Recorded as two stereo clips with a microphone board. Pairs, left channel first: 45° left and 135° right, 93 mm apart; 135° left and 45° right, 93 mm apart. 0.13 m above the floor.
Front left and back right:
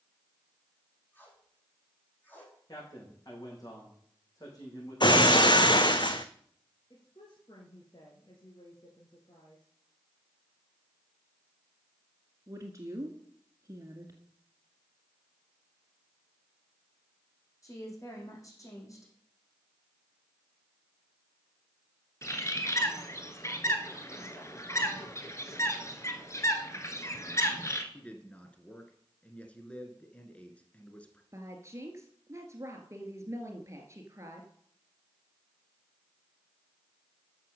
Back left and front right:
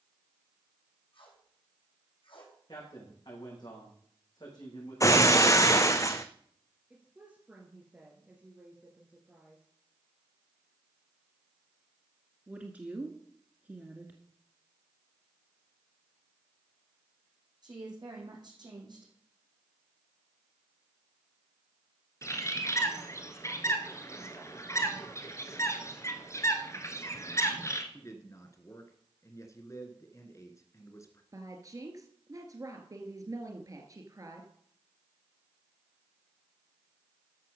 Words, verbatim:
Captain, I went on, touching him with my hand. It's whispering, he said as he raised it in surprise. Wouldn't you? He added. She is very much changed. He did not work, and yet he lived and ate and was. By jinx, let's rock Daisy's milling patch, he cried.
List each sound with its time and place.
1.1 s tape being pulled: 115° left, 5 m
2.7 s a man speaking: 95° left, 6.5 m
5.0 s breaking glass: 80° left, 1.1 m
6.9 s a woman speaking: 25° left, 2.5 m
12.5 s a woman speaking: 105° right, 1.6 m
17.6 s a woman speaking: 10° right, 5.5 m
22.2 s a bird: 90° left, 1.6 m
27.9 s a man speaking: 110° left, 1.6 m
31.3 s a woman speaking: 85° right, 1.9 m